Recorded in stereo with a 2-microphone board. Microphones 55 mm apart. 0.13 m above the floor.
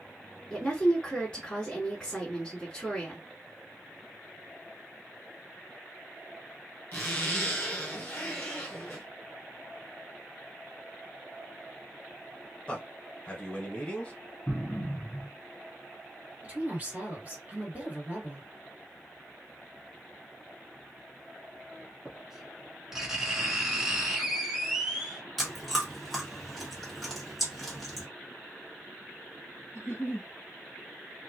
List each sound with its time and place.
0.5 s a woman speaking: 15° left (ahead or behind), 1.6 m
6.9 s a zipper: 45° left (ahead or behind), 1.3 m
12.7 s a man speaking: 20° left (ahead or behind), 1.6 m
14.5 s an explosion: 25° left (ahead or behind), 1.1 m
16.4 s a woman speaking: 35° right (ahead or behind), 2.0 m
22.1 s writing: 10° right (ahead or behind), 1.2 m
25.4 s chewing: centre (ahead or behind), 1.6 m
29.8 s a giggle: 45° left (ahead or behind), 0.9 m